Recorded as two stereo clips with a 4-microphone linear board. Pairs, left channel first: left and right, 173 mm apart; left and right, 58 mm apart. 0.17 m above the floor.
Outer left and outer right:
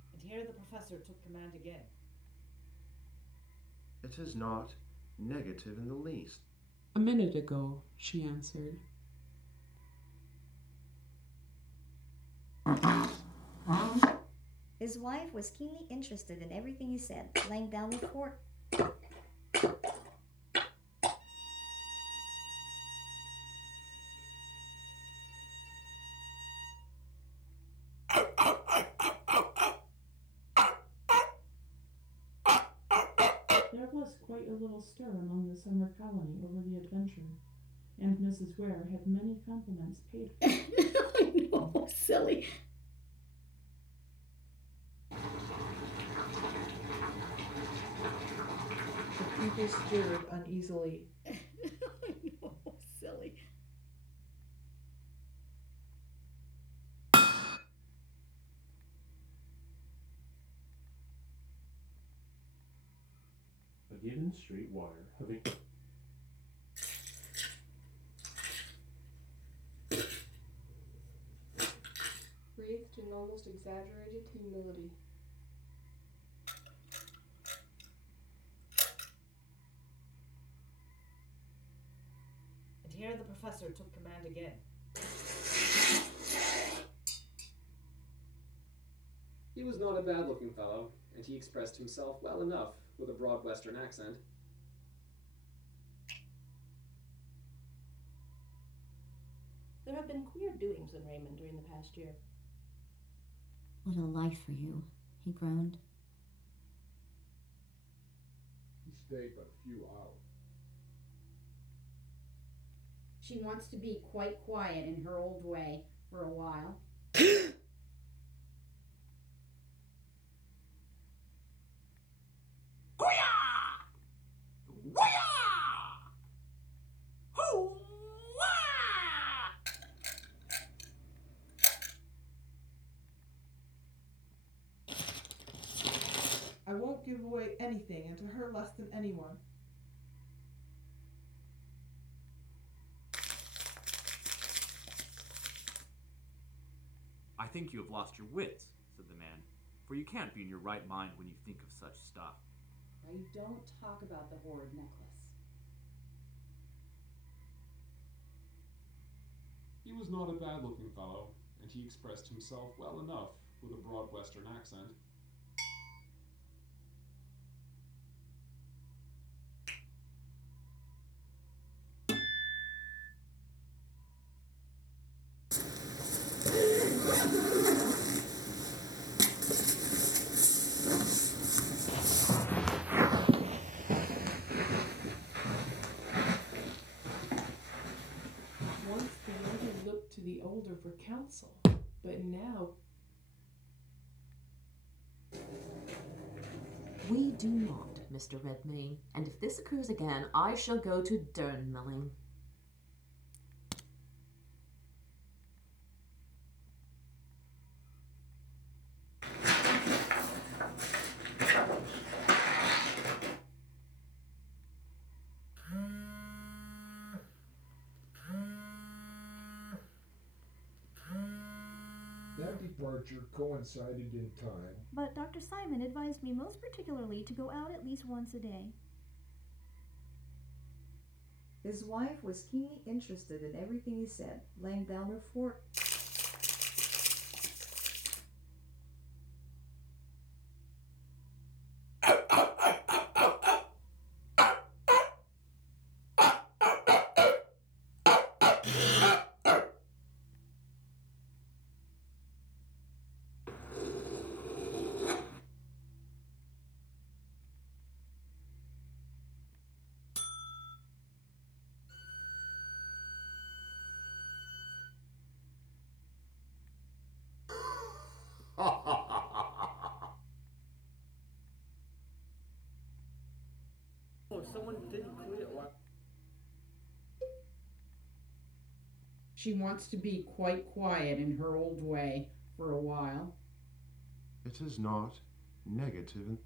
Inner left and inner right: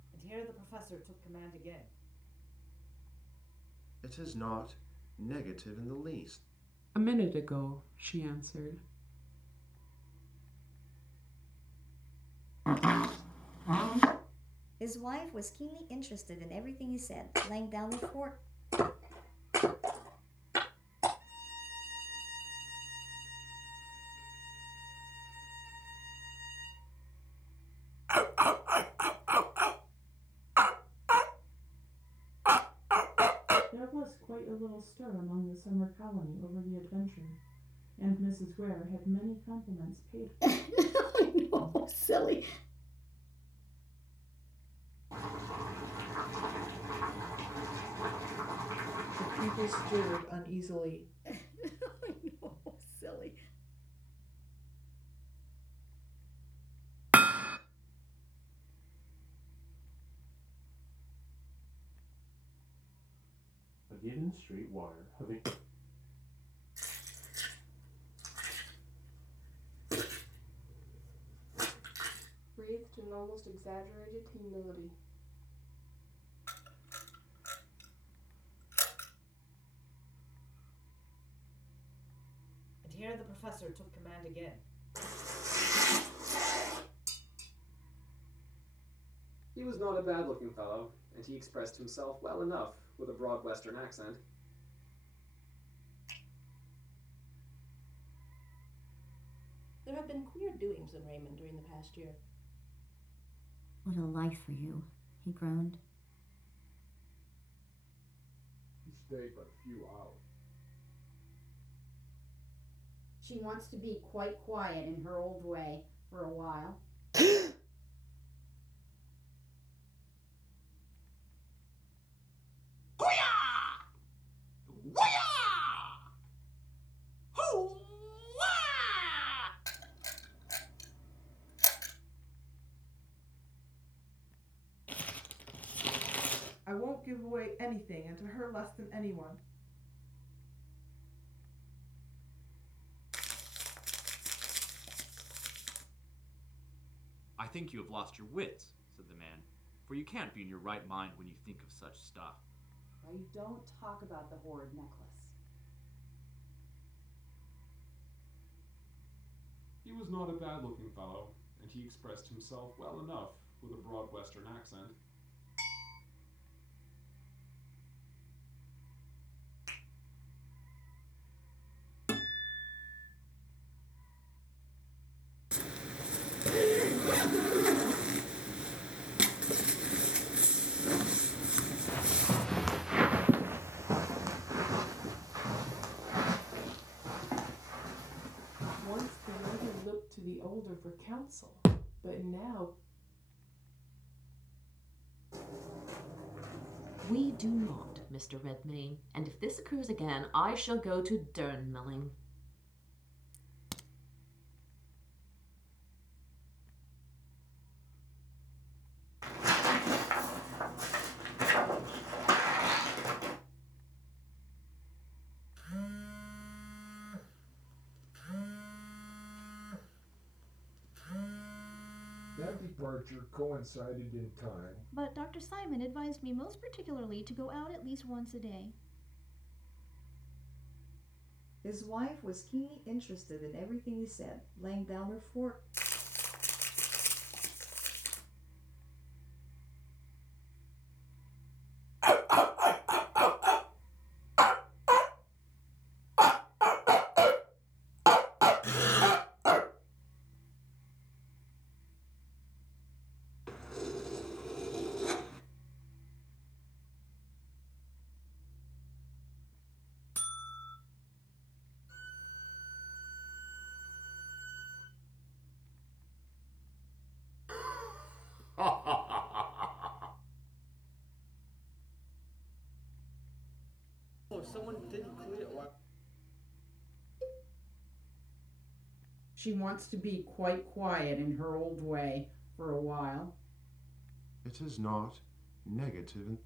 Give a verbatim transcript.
And here the professor took command again. It is not negative in the least. A minute ago, she answered. His wife was keenly interested in everything he said, laying down her fork. There was quite a little stir among the summer colony over the adventure, and Missus Ware had many compliments paid. I know, silly. The people stirred uneasily. I know, silly. A hidden straight wire having... breathed in almost exaggerated humility. And here the professor took command again. He was not a bad-looking fellow, and he expressed himself well enough with a broad Western accent. There have been queer doings in Raymond during the past year. What a life for you, he groaned. He stayed but a few hours. She wants to be quite quiet in her old way for a while. I won't give away anything, and to her less than anyone. I think you have lost your wits, said the man, for you can't be in your right mind when you think of such stuff. I don't talk about the hoard necklace. He was not a bad-looking fellow, and he expressed himself well enough with a broad Western accent. For counsel, but now we do not, Mister Redmayne, and if this occurs again, I shall go to Durnmelling. That departure coincided in time. But Doctor Simon advised me most particularly to go out at least once a day. His wife was keenly interested in everything he said, laying down her fork. Oh, someone didn't clear it. She wants to be quite quiet in her old way for a while. It is not negative.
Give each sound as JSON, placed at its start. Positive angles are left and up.
{"t": 0.1, "sound": "a man speaking", "side_deg": -40, "distance_m": 4.5}
{"t": 4.0, "sound": "a man speaking", "side_deg": 10, "distance_m": 1.8}
{"t": 7.0, "sound": "a woman speaking", "side_deg": -35, "distance_m": 1.2}
{"t": 12.7, "sound": "chopping", "side_deg": 20, "distance_m": 3.5}
{"t": 14.8, "sound": "a woman speaking", "side_deg": 5, "distance_m": 3.0}
{"t": 17.4, "sound": "chopping", "side_deg": -70, "distance_m": 8.5}
{"t": 21.2, "sound": "a violin", "side_deg": -45, "distance_m": 1.6}
{"t": 28.1, "sound": "a dog barking", "side_deg": -40, "distance_m": 0.8}
{"t": 33.7, "sound": "a woman speaking", "side_deg": -50, "distance_m": 4.5}
{"t": 40.4, "sound": "a giggle", "side_deg": 65, "distance_m": 1.9}
{"t": 45.1, "sound": "boiling", "side_deg": -70, "distance_m": 5.5}
{"t": 49.2, "sound": "a woman speaking", "side_deg": -5, "distance_m": 4.5}
{"t": 51.2, "sound": "a giggle", "side_deg": 45, "distance_m": 1.4}
{"t": 57.1, "sound": "hammering", "side_deg": -30, "distance_m": 0.7}
{"t": 63.9, "sound": "a man speaking", "side_deg": -75, "distance_m": 4.0}
{"t": 65.5, "sound": "breaking glass", "side_deg": -85, "distance_m": 6.5}
{"t": 66.8, "sound": "keys jangling", "side_deg": -80, "distance_m": 6.5}
{"t": 72.6, "sound": "a woman speaking", "side_deg": -65, "distance_m": 6.0}
{"t": 76.5, "sound": "a camera shutter", "side_deg": 40, "distance_m": 2.0}
{"t": 82.8, "sound": "a man speaking", "side_deg": 0, "distance_m": 4.5}
{"t": 85.0, "sound": "chopping", "side_deg": -65, "distance_m": 8.0}
{"t": 87.1, "sound": "dishes clattering", "side_deg": -55, "distance_m": 6.0}
{"t": 89.6, "sound": "a man speaking", "side_deg": -75, "distance_m": 8.0}
{"t": 96.1, "sound": "a finger snap", "side_deg": -65, "distance_m": 6.5}
{"t": 99.9, "sound": "a woman speaking", "side_deg": -10, "distance_m": 4.5}
{"t": 103.8, "sound": "a woman speaking", "side_deg": 35, "distance_m": 1.4}
{"t": 108.8, "sound": "a man speaking", "side_deg": -75, "distance_m": 6.5}
{"t": 113.2, "sound": "a woman speaking", "side_deg": -70, "distance_m": 4.5}
{"t": 117.1, "sound": "a gasp", "side_deg": -85, "distance_m": 0.6}
{"t": 123.0, "sound": "a shout", "side_deg": 10, "distance_m": 1.5}
{"t": 129.7, "sound": "a camera shutter", "side_deg": 75, "distance_m": 1.7}
{"t": 134.9, "sound": "crumpling", "side_deg": 30, "distance_m": 1.1}
{"t": 136.7, "sound": "a woman speaking", "side_deg": -35, "distance_m": 3.0}
{"t": 143.1, "sound": "crumpling", "side_deg": -5, "distance_m": 1.4}
{"t": 147.4, "sound": "a man speaking", "side_deg": -15, "distance_m": 1.2}
{"t": 153.0, "sound": "a woman speaking", "side_deg": -70, "distance_m": 6.5}
{"t": 159.8, "sound": "a man speaking", "side_deg": -25, "distance_m": 4.5}
{"t": 165.6, "sound": "a bell", "side_deg": -45, "distance_m": 1.5}
{"t": 169.7, "sound": "a finger snap", "side_deg": -80, "distance_m": 6.5}
{"t": 172.1, "sound": "a guitar", "side_deg": 40, "distance_m": 1.2}
{"t": 175.5, "sound": "a zipper", "side_deg": -20, "distance_m": 1.1}
{"t": 181.9, "sound": "footsteps", "side_deg": 35, "distance_m": 1.0}
{"t": 188.8, "sound": "a woman speaking", "side_deg": -65, "distance_m": 5.0}
{"t": 191.7, "sound": "a thud", "side_deg": -30, "distance_m": 1.7}
{"t": 195.3, "sound": "footsteps", "side_deg": -70, "distance_m": 5.0}
{"t": 197.0, "sound": "a woman speaking", "side_deg": -20, "distance_m": 1.7}
{"t": 203.3, "sound": "a crack", "side_deg": 5, "distance_m": 0.6}
{"t": 209.2, "sound": "tearing paper", "side_deg": -80, "distance_m": 3.0}
{"t": 215.6, "sound": "a phone buzzing", "side_deg": -10, "distance_m": 1.8}
{"t": 222.3, "sound": "a man speaking", "side_deg": -60, "distance_m": 6.5}
{"t": 224.9, "sound": "a woman speaking", "side_deg": 15, "distance_m": 1.1}
{"t": 231.6, "sound": "a woman speaking", "side_deg": -10, "distance_m": 1.8}
{"t": 235.7, "sound": "crumpling", "side_deg": 40, "distance_m": 2.0}
{"t": 242.0, "sound": "a dog barking", "side_deg": -65, "distance_m": 1.9}
{"t": 248.6, "sound": "breathing", "side_deg": 45, "distance_m": 2.0}
{"t": 253.5, "sound": "keys jangling", "side_deg": 10, "distance_m": 1.2}
{"t": 260.1, "sound": "a buzzer", "side_deg": 35, "distance_m": 1.6}
{"t": 261.9, "sound": "a violin", "side_deg": -60, "distance_m": 4.5}
{"t": 267.5, "sound": "laughter", "side_deg": -25, "distance_m": 1.9}
{"t": 274.3, "sound": "a microwave", "side_deg": 10, "distance_m": 1.1}
{"t": 277.2, "sound": "a cowbell", "side_deg": 0, "distance_m": 4.0}
{"t": 279.4, "sound": "a woman speaking", "side_deg": -55, "distance_m": 3.0}
{"t": 284.4, "sound": "a man speaking", "side_deg": 5, "distance_m": 1.1}